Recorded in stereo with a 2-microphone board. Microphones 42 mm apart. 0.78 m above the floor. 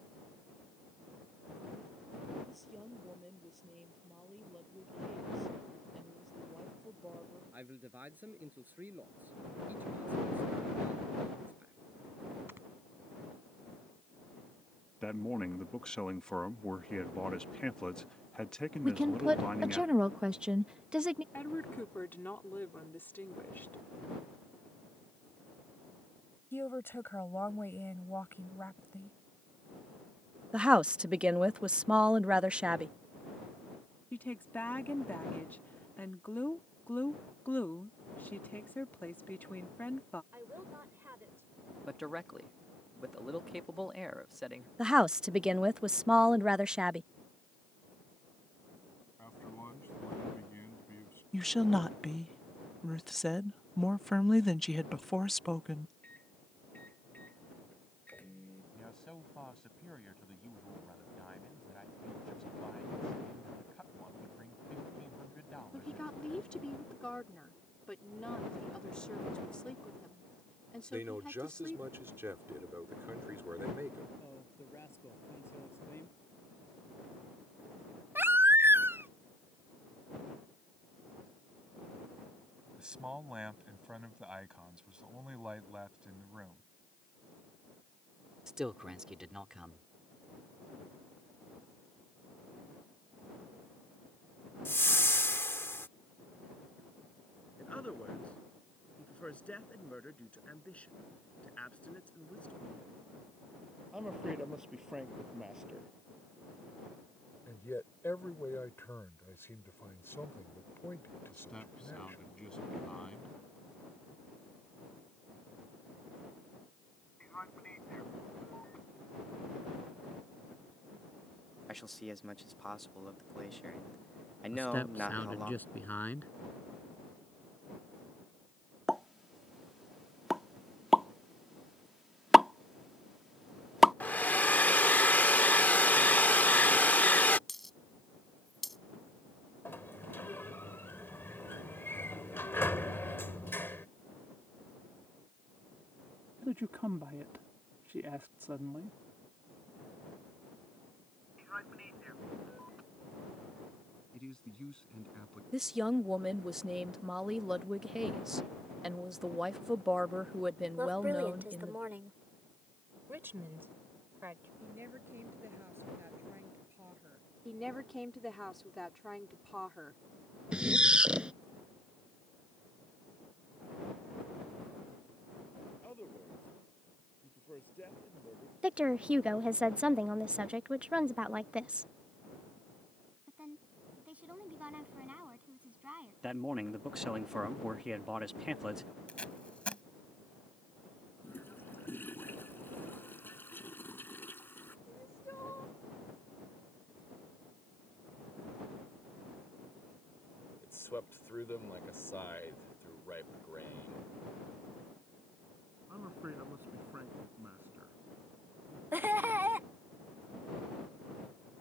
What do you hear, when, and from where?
2.5 s a woman speaking: centre (ahead or behind)
7.5 s a man speaking: 45° right (ahead or behind)
12.5 s snoring: 65° right (ahead or behind)
15.0 s a man speaking: 20° left (ahead or behind)
18.8 s a woman speaking: 20° right (ahead or behind)
21.3 s a woman speaking: 50° left (ahead or behind)
26.5 s a woman speaking: 65° left (ahead or behind)
30.5 s a woman speaking: 25° right (ahead or behind)
34.1 s a woman speaking: 45° left (ahead or behind)
40.3 s a woman speaking: 65° right (ahead or behind)
41.9 s a man speaking: 5° right (ahead or behind)
44.8 s a woman speaking: 20° right (ahead or behind)
49.2 s a man speaking: 70° left (ahead or behind)
51.3 s a woman speaking: 5° left (ahead or behind)
56.0 s a microwave: 40° left (ahead or behind)
58.7 s a man speaking: 15° left (ahead or behind)
65.7 s a woman speaking: 25° left (ahead or behind)
70.9 s a man speaking: 70° right (ahead or behind)
74.2 s a man speaking: 80° left
78.2 s a baby crying: 65° right (ahead or behind)
82.8 s a man speaking: 20° right (ahead or behind)
88.5 s a man speaking: 15° right (ahead or behind)
94.7 s a whoosh: 70° left (ahead or behind)
97.6 s a man speaking: 30° left (ahead or behind)
103.9 s a man speaking: 15° right (ahead or behind)
107.5 s a man speaking: 70° left (ahead or behind)
111.3 s a man speaking: 20° left (ahead or behind)
117.2 s a man speaking: 25° left (ahead or behind)
121.7 s a man speaking: 5° left (ahead or behind)
124.5 s a man speaking: 45° left (ahead or behind)
128.9 s a pop: 5° right (ahead or behind)
134.0 s a hair dryer: 45° left (ahead or behind)
137.5 s a dropped coin: 5° left (ahead or behind)
139.7 s a sliding door: 60° left (ahead or behind)
146.4 s a woman speaking: 55° right (ahead or behind)
151.4 s a man speaking: 5° right (ahead or behind)
154.1 s a man speaking: 20° left (ahead or behind)
155.5 s a woman speaking: 10° right (ahead or behind)
160.8 s a woman speaking: 45° right (ahead or behind)
163.1 s a woman speaking: 65° right (ahead or behind)
164.6 s a woman speaking: 70° right (ahead or behind)
167.4 s a woman speaking: 5° left (ahead or behind)
170.5 s a squeak: 25° right (ahead or behind)
175.7 s a man speaking: 45° left (ahead or behind)
178.6 s a woman speaking: 25° right (ahead or behind)
183.3 s a woman speaking: 35° right (ahead or behind)
186.2 s a man speaking: 10° right (ahead or behind)
189.1 s tape being pulled: 30° left (ahead or behind)
191.2 s a toilet flushing: 55° left (ahead or behind)
194.9 s crying: 75° left (ahead or behind)
200.6 s a man speaking: 70° left (ahead or behind)
205.9 s a man speaking: 55° right (ahead or behind)
208.9 s laughter: 55° right (ahead or behind)